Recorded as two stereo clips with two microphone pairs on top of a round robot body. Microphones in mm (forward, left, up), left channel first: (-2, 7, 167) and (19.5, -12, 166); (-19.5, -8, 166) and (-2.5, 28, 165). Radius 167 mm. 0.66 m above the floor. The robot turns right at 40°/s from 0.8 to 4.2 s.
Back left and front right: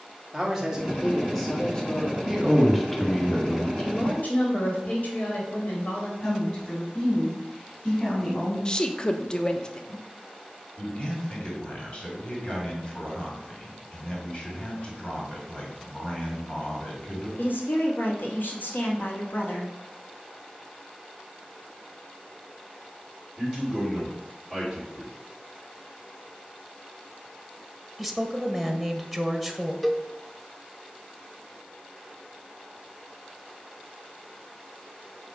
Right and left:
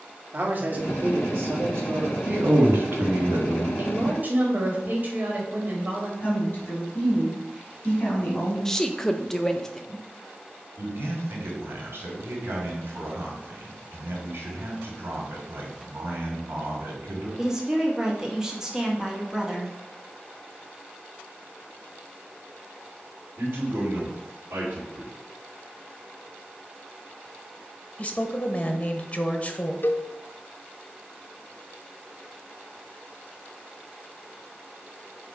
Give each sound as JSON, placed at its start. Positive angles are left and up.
{"t": 0.3, "sound": "a man speaking", "azimuth_deg": 30, "distance_m": 1.7}
{"t": 2.3, "sound": "a man speaking", "azimuth_deg": 25, "distance_m": 1.7}
{"t": 3.8, "sound": "a woman speaking", "azimuth_deg": 90, "distance_m": 1.9}
{"t": 6.2, "sound": "a woman speaking", "azimuth_deg": -170, "distance_m": 3.5}
{"t": 8.7, "sound": "a woman speaking", "azimuth_deg": 175, "distance_m": 0.7}
{"t": 10.8, "sound": "a man speaking", "azimuth_deg": 75, "distance_m": 2.0}
{"t": 17.4, "sound": "a woman speaking", "azimuth_deg": 140, "distance_m": 1.7}
{"t": 23.4, "sound": "a man speaking", "azimuth_deg": 45, "distance_m": 3.0}
{"t": 28.0, "sound": "a woman speaking", "azimuth_deg": -130, "distance_m": 1.2}
{"t": 29.8, "sound": "a cowbell", "azimuth_deg": -135, "distance_m": 0.7}